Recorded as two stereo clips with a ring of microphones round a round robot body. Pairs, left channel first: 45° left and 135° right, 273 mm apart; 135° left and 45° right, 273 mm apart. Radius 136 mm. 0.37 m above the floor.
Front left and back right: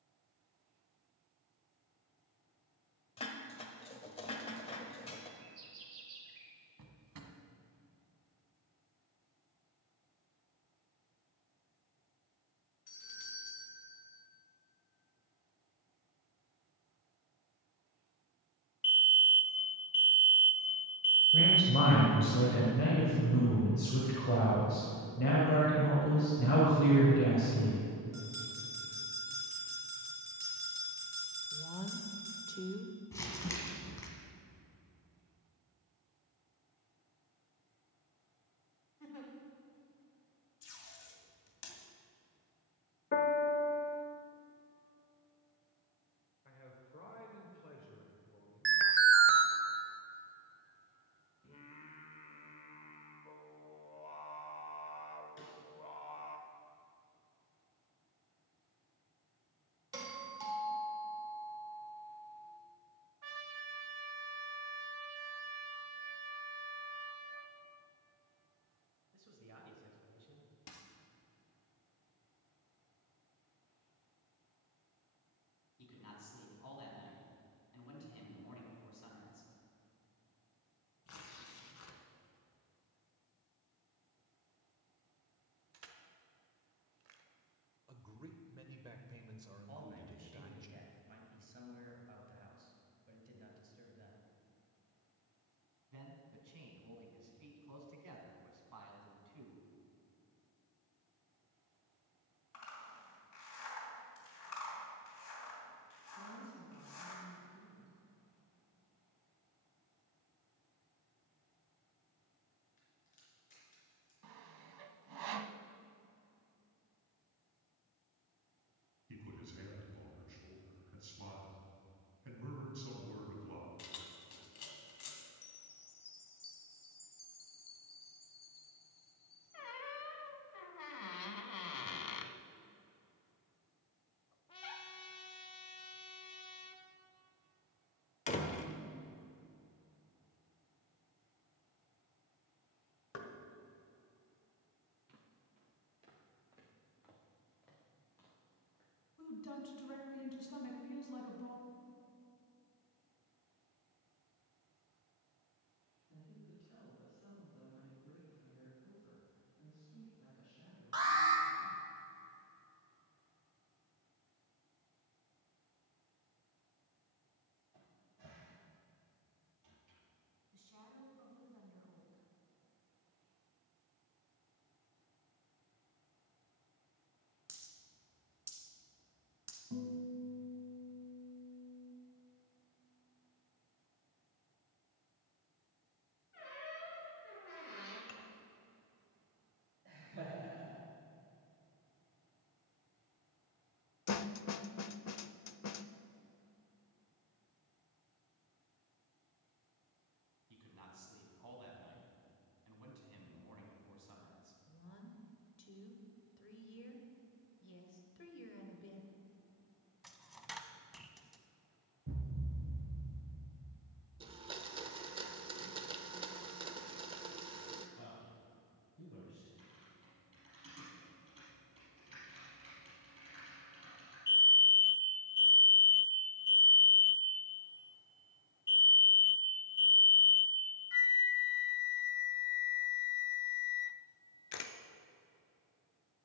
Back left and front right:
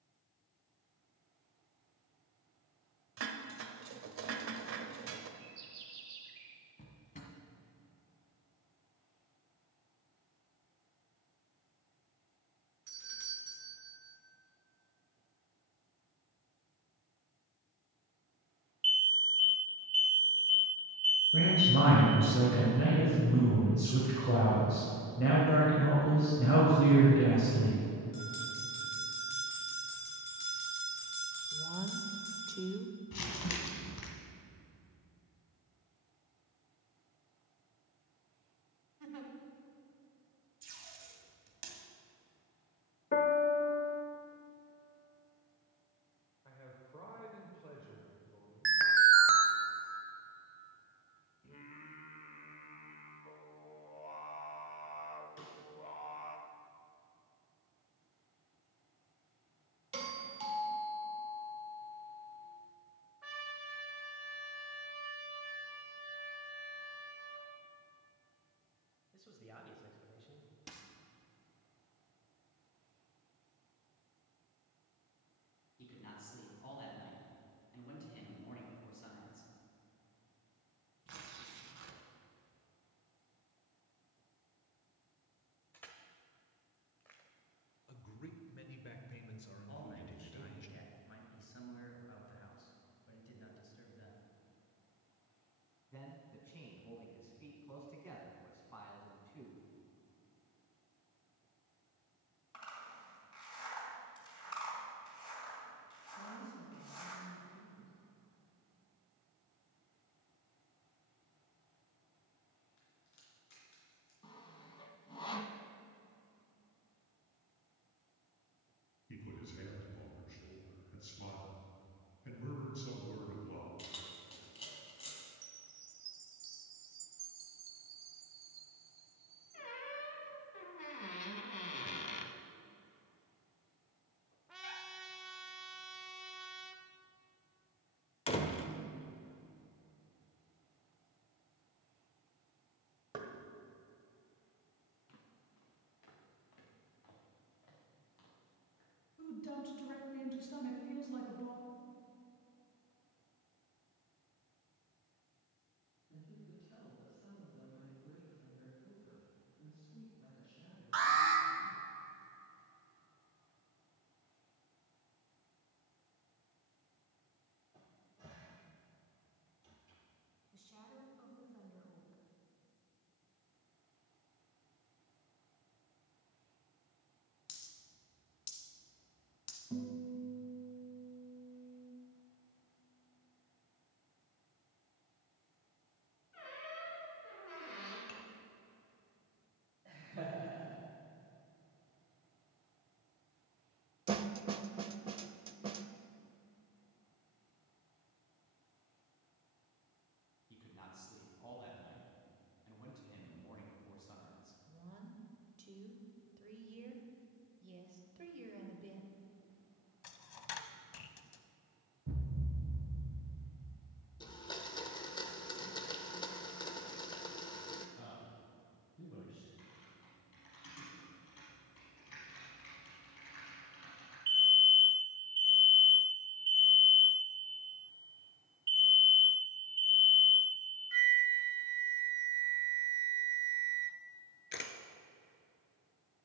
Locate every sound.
3.2 s dishes clattering: 20° right, 1.2 m
5.4 s a bird: 95° right, 2.5 m
6.8 s a drawer: 160° right, 1.5 m
12.9 s a doorbell: 5° right, 2.0 m
18.8 s a fire alarm: 5° right, 2 m
21.3 s a man speaking: 90° left, 2.5 m
28.1 s a bell: 145° left, 4.5 m
31.5 s a woman speaking: 5° left, 0.8 m
33.1 s crumpling: 125° left, 1.7 m
39.0 s a giggle: 35° right, 3 m
40.6 s tape being pulled: 10° left, 2.0 m
43.1 s a piano: 85° left, 0.8 m
46.5 s a man speaking: 75° left, 1.7 m
48.6 s an alarm: 90° right, 1.3 m
51.4 s singing: 95° left, 0.9 m
55.4 s a snare drum: 95° left, 3 m
59.9 s a doorbell: 75° right, 2 m
63.2 s a trumpet: 135° right, 4 m
69.1 s a man speaking: 135° right, 1.6 m
70.7 s a dropped coin: 45° left, 2 m
75.8 s a man speaking: 75° left, 3.5 m
81.1 s tearing paper: 5° left, 1.4 m
85.7 s crushing: 145° right, 1.2 m
87.9 s a man speaking: 155° left, 1.1 m
89.7 s a man speaking: 170° left, 2 m
95.9 s a man speaking: 145° right, 3 m
102.5 s a zipper: 60° left, 2.5 m
106.2 s a woman speaking: 130° left, 5 m
112.8 s a crack: 110° left, 3.5 m
114.2 s sawing: 150° right, 0.7 m
119.1 s a man speaking: straight behind, 3 m
123.8 s keys jangling: 65° left, 1.6 m
125.4 s a chime: 25° right, 1.1 m
129.5 s a squeak: 70° left, 0.8 m
134.5 s a trumpet: 40° left, 0.8 m
138.3 s a door slam: 85° left, 0.9 m
143.1 s knocking: 25° left, 1.6 m
145.1 s footsteps: 170° left, 3 m; by 148.9 s 120° left, 4.5 m
149.2 s a woman speaking: 75° left, 3 m
156.1 s a woman speaking: 85° left, 4.5 m
160.9 s an alarm: 65° right, 2.5 m
167.7 s a cupboard door: 120° right, 3.5 m
170.5 s a woman speaking: 135° right, 3.5 m
177.5 s a dropped coin: 145° left, 1.4 m
179.7 s a guitar: 140° right, 3 m
186.3 s a squeak: 100° left, 3.5 m
188.1 s dishes clattering: 85° left, 1.3 m
189.8 s laughter: 95° right, 1.9 m
194.1 s a snare drum: 25° left, 0.5 m
200.5 s a man speaking: 150° right, 3 m
204.7 s a woman speaking: 10° left, 1.4 m
210.0 s a dropped coin: 135° left, 0.7 m
212.1 s a thud: 90° right, 1.9 m
214.2 s a blender: 175° right, 0.7 m
218.0 s a man speaking: 90° left, 3.5 m
219.6 s typing on a keyboard: 155° left, 5 m
224.3 s a fire alarm: 25° right, 2 m
230.9 s a flute: 15° left, 0.5 m
234.5 s a camera shutter: 80° left, 0.9 m